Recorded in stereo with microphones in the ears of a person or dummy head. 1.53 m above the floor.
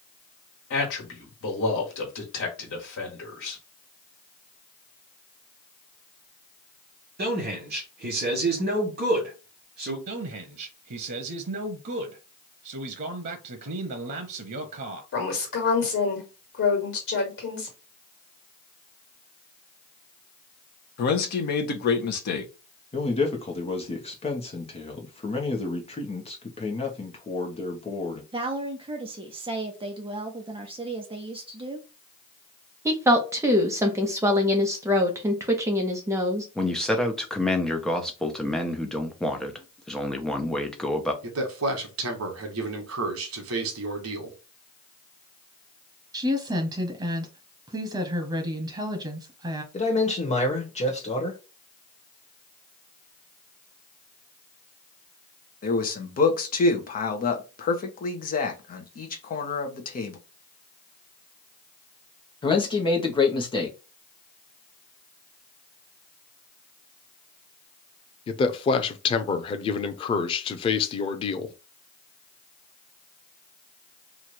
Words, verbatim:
Attribute beloved of detected offenders. Stonehenge, he says, is no good. So Stonehenge, he says, is no good. So he's gone back to clean the lamps of your car. From Wisconsin, groaned Judkins. Kerensky made the great mistake. The only difficulty was the expense entailed, for many of the retreatants could pay nothing toward their board. Valor and courtesy say if they dwell within our city as they used to do. He felt, too, something swelling in his throat and twitching in his nose. When you set out to commend your gospel to men who don't want it, there's only one way to go about it. Yet that flash of temper had given him courage to face the ordeal. She assented, and, pleased at her ready intelligence, I asked, "Did I mention Myra, Jeff's daughter?" There was some books, too, piled up perfectly exact on each corner of the table. Kerensky made the great mistake. Yet that flash of temper had given him courage to face the ordeal.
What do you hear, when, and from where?
0.7 s a man speaking: 70° left (ahead or behind), 1.6 m
7.2 s a man speaking: 55° right (ahead or behind), 1.3 m
10.1 s a man speaking: 50° right (ahead or behind), 0.6 m
15.1 s a woman speaking: 60° left (ahead or behind), 1.7 m
21.0 s a man speaking: 50° left (ahead or behind), 0.7 m
22.9 s a man speaking: 25° left (ahead or behind), 0.9 m
28.3 s a woman speaking: 30° right (ahead or behind), 0.8 m
32.9 s a woman speaking: 15° right (ahead or behind), 0.8 m
36.5 s a man speaking: centre (ahead or behind), 0.6 m
41.2 s a man speaking: 75° right (ahead or behind), 1.1 m
46.1 s a woman speaking: 20° right (ahead or behind), 0.6 m
49.7 s a man speaking: 30° left (ahead or behind), 1.2 m
55.6 s a man speaking: 40° left (ahead or behind), 0.8 m
62.4 s a man speaking: 20° left (ahead or behind), 0.8 m
68.3 s a man speaking: 30° left (ahead or behind), 0.5 m